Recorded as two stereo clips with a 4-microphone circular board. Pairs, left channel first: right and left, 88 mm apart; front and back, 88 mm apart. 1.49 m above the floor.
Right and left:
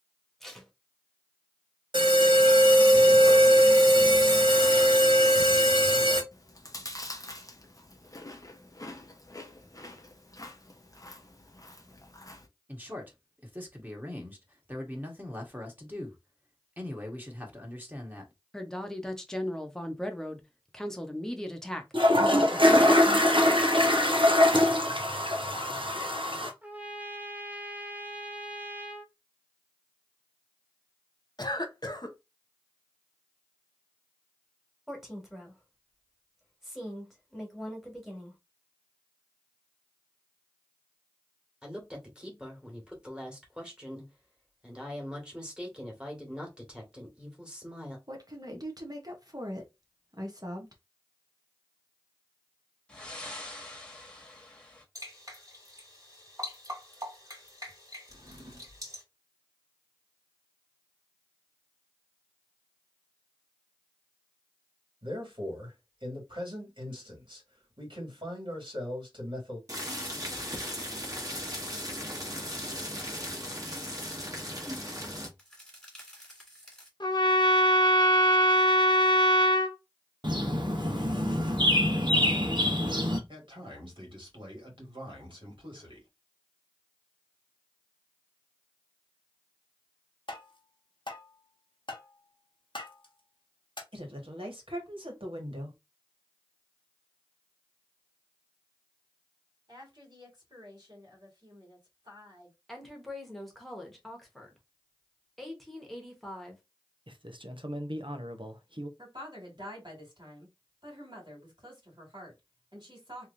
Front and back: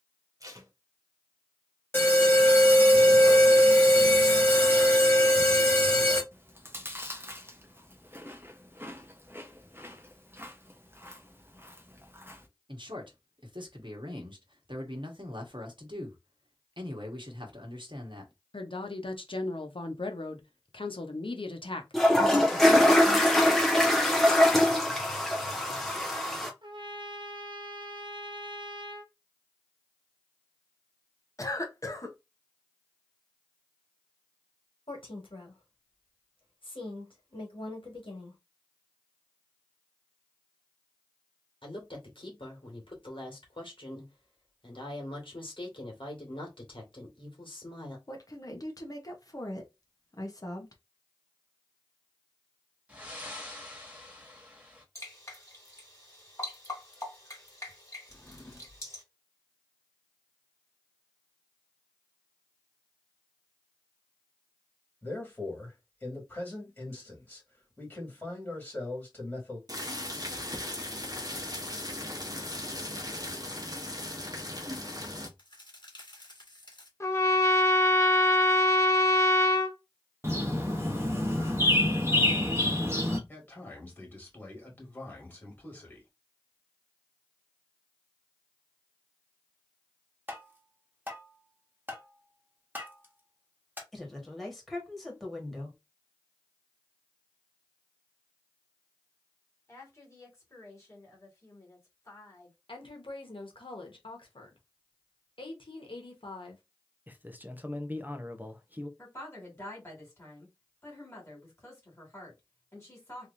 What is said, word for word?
In short, if this could be arranged, there would be nothing left for us to do. Anyway, we should have to understand that. Her doughty Dutch General von Bredrode counseled immediate attack. Fourteenth row. Seemed, make one at the beginning. I looked at the keeper when he put the last question, and I am much mistaken if I did not detect an evil smile. What can I do to make up for it? I sobbed. Therefore, in the present instance, we confine ourselves to methyl... They display a divine simplicity. It had little lace curtains at the window. After the expiration of a few minutes, five entered Brasenose College, Oxford. eighteen eighty-five. If this gentleman be honorable, he... Her father had died by this time, but her mother was close to her heart, and she saw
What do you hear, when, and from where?
0.4 s tape being pulled: 175° right, 0.8 m
1.9 s an alarm: 65° left, 2.5 m
6.3 s chewing: 125° right, 0.6 m
12.7 s a man speaking: 160° left, 1.1 m
18.5 s a woman speaking: 5° right, 0.8 m
21.9 s a toilet flushing: 85° left, 0.8 m
26.6 s a trumpet: 160° left, 0.6 m
31.4 s a cough: 50° right, 0.9 m
34.9 s a woman speaking: straight ahead, 1.9 m
41.6 s a woman speaking: 10° left, 1.8 m
48.1 s a woman speaking: 45° left, 1.1 m
52.9 s breathing: 150° right, 1.3 m
55.0 s dripping: 50° left, 2.5 m
58.1 s a drawer: 75° left, 2 m
65.0 s a man speaking: 65° left, 2.5 m
69.7 s boiling: 135° left, 1.2 m
75.4 s a crack: 10° right, 1.9 m
77.0 s a trumpet: 55° right, 0.8 m
80.2 s a bird: 120° left, 1.1 m
83.3 s a man speaking: 65° left, 2 m
90.3 s tapping: 115° right, 0.9 m
93.9 s a woman speaking: 85° left, 1.7 m
99.7 s a woman speaking: 55° left, 2.5 m
102.7 s a woman speaking: 5° right, 1.3 m
107.1 s a man speaking: 110° left, 0.7 m
109.0 s a woman speaking: 55° left, 2.5 m